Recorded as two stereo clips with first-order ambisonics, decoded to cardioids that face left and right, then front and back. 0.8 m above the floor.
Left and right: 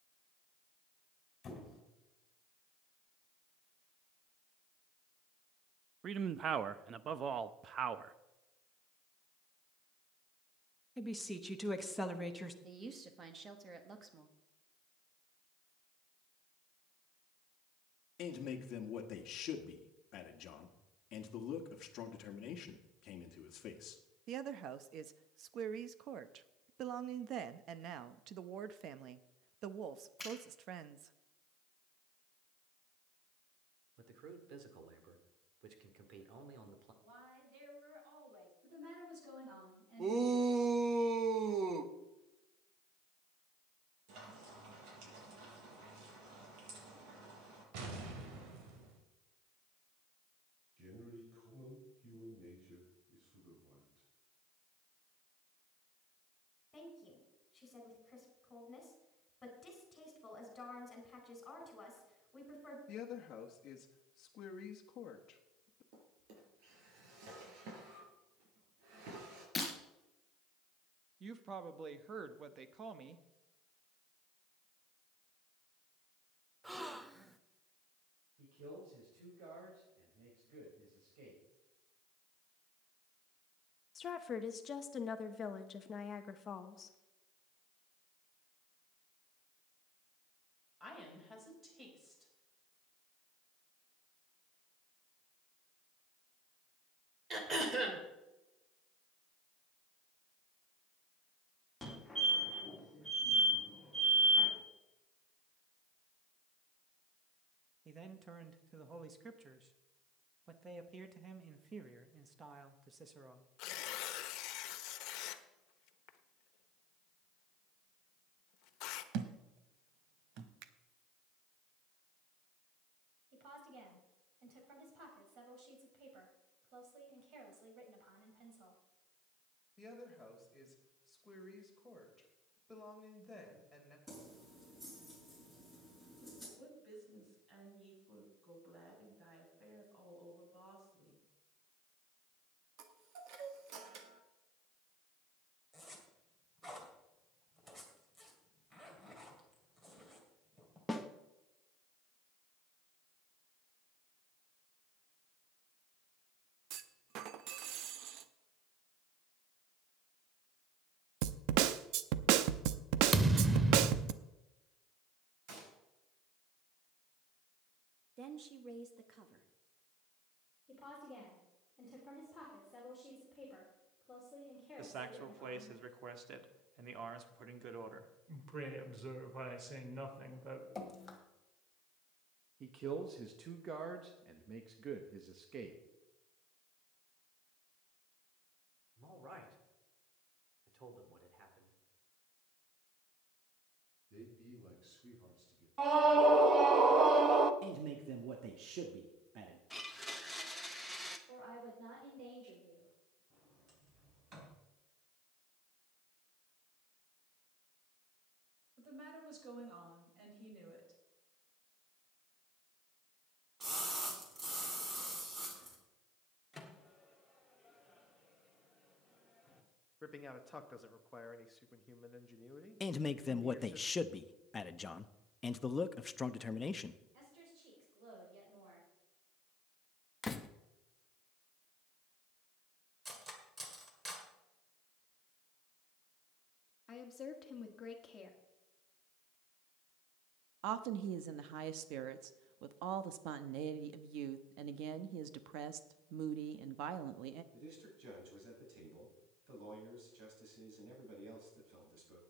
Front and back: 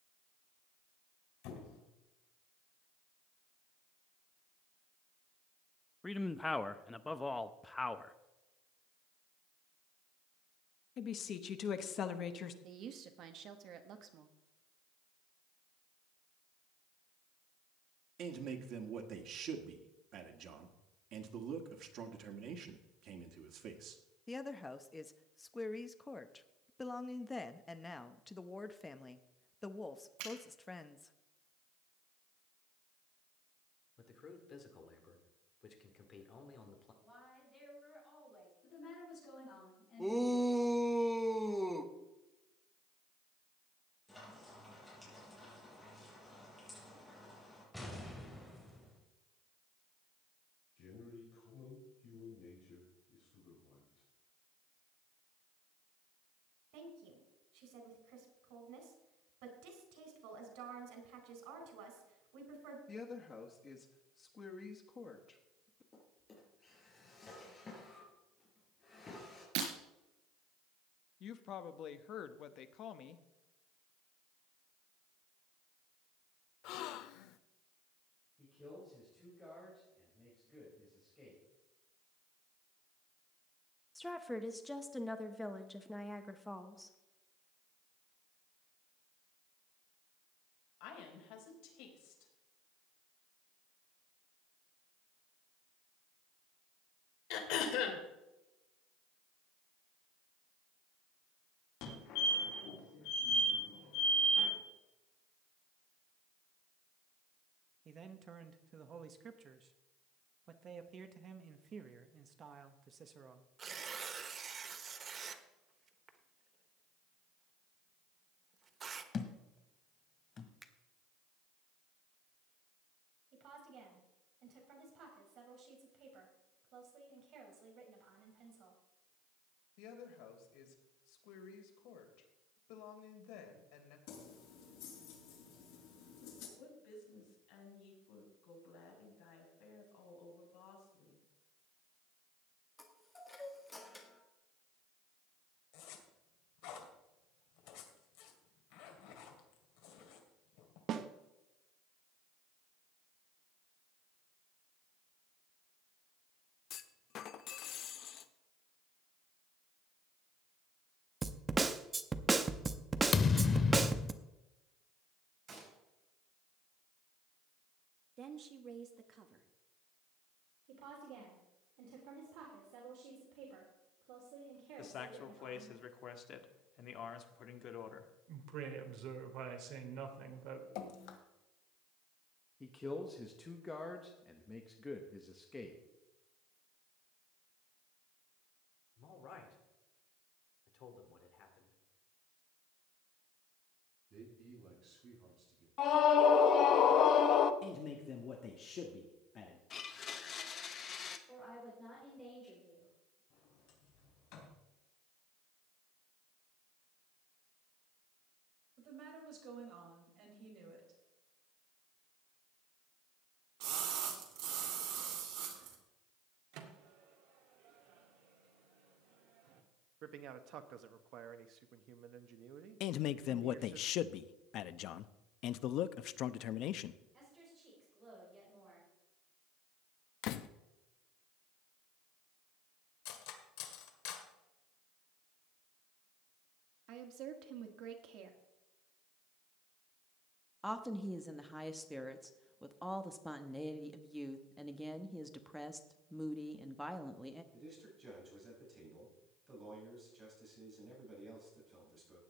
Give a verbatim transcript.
Freedom and power, and above all, power. I beseech you to accelerate your... They used to find shelter at Luxmore. And make them what they should be, added John, and the look of strong determination came into his face. The other house is Squeery's Court, belonging then and now to the Ward family, the Wolf's closest friends. With the crude physical labor, which can compete only on the planet. Why, there were always, but the matter was going on. And ooh! Generally, common human nature is for the right. Thank you, she said with crisp coldness. But distasteful as darns and patches are to us, we prefer... The other house is Squeery's Court. You've probably heard what they call me. He kills his two guards and makes good his escape. Stratford is just another village of Niagara Falls. Ian has a taste. He then turned to the Holy Scriptures, but they appeared to him inferior in style to Cicero. He paused again, and took from his pocket several sheets of paper, closely and carelessly written upon in pencil. The other house is Squeery's Court, belonging then and now. What business an ye for go blabbing thy affairs all over Bosley? Then she raised the cover. He paused again, and took from his pocket several sheets of paper, closely and carefully. The sacks were placed as requested, and the arms were put in good order. Pray observe I say nothing about... He kills his two guards and makes good his escape. I'm all right. I told them what had happened. They'd be like sweethearts together. Oh! And make them what they should be, added. Or I would not endanger you. But the matter was going on, and he knew it. Ripping out a tuck doesn't require any superhuman ingenuity. And make them what they should be, added John, and the look of strong determination. Esther's cheeks glowed yet more. I observed him with great care. Often he is in the highest spirits, with all the spontaneity of youth, and again he is depressed, moody, and violently... The district judge was at the table, the lawyers, justices, and everybody else that felt disposed.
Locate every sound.
1.4 s a squeak: 20° left, 3 m
6.0 s a man speaking: 75° right, 0.5 m
11.0 s a woman speaking: 5° right, 0.9 m
12.6 s a woman speaking: 150° right, 1.3 m
18.2 s a man speaking: 135° left, 1.4 m
24.3 s a woman speaking: 75° right, 0.6 m
30.2 s a finger snap: 175° left, 7.5 m
34.0 s a man speaking: 60° right, 2 m
37.0 s a woman speaking: 90° right, 6.5 m
38.6 s a woman speaking: 50° right, 6.5 m
40.0 s a shout: 90° right, 1.0 m
44.1 s frying: 85° right, 7 m
47.7 s an explosion: 85° right, 3 m
50.8 s a man speaking: 40° right, 4 m
56.7 s a woman speaking: 165° left, 4 m
62.9 s a woman speaking: 60° left, 1.3 m
65.9 s a drawer: 70° right, 5 m
69.5 s breaking glass: 160° left, 4.5 m
71.2 s a woman speaking: 35° right, 0.8 m
76.6 s a gasp: 5° right, 0.6 m
78.4 s a man speaking: 85° right, 4 m
84.0 s a woman speaking: 80° left, 0.9 m
90.8 s a woman speaking: 10° right, 4 m
97.3 s throat clearing: 20° right, 2 m
101.8 s a fire alarm: straight ahead, 3.5 m
107.8 s a man speaking: 140° right, 1.0 m
113.6 s tearing paper: 115° left, 0.9 m
119.1 s a thud: 65° right, 1.2 m
120.6 s a finger snap: 90° right, 0.8 m
123.3 s a woman speaking: 130° right, 4 m
129.8 s a woman speaking: straight ahead, 3 m
134.1 s keys jangling: 10° right, 6 m
136.6 s a woman speaking: 25° right, 5.5 m
142.8 s a chime: 80° right, 1.6 m
145.7 s a zipper: 10° right, 2.5 m
150.9 s a snare drum: 175° left, 1.0 m
156.7 s a clunk: 50° right, 0.7 m
161.2 s a snare drum: 105° right, 0.6 m
163.1 s a thud: 35° right, 0.5 m
165.5 s a gunshot: 115° right, 5 m
168.2 s a woman speaking: 130° right, 1.4 m
170.7 s a woman speaking: straight behind, 3 m
174.8 s a man speaking: 50° right, 1.4 m
178.3 s a woman speaking: 145° right, 2.5 m
180.8 s dripping: 10° left, 1.7 m
182.6 s a man speaking: 70° right, 1.0 m
189.0 s a man speaking: 40° right, 3 m
194.1 s a man speaking: 125° right, 7 m
195.8 s a scream: 35° right, 1.0 m
197.6 s a man speaking: 60° right, 1.3 m
199.7 s a blender: 10° right, 1.0 m
201.3 s a woman speaking: 95° right, 3.5 m
203.3 s a sliding door: 30° right, 4 m
208.8 s a woman speaking: 135° right, 4.5 m
213.6 s a splash: 160° right, 3 m
216.5 s a microwave: straight behind, 1.8 m
220.0 s a man speaking: 170° left, 1.0 m
222.8 s a man speaking: 20° left, 0.6 m
227.1 s a woman speaking: 110° right, 4.5 m
230.2 s a door slam: 15° left, 0.7 m
233.1 s cutlery clinking: 10° right, 1.8 m
236.9 s a woman speaking: 155° left, 1.8 m
240.6 s a woman speaking: 90° right, 0.8 m
247.5 s a man speaking: 105° right, 6 m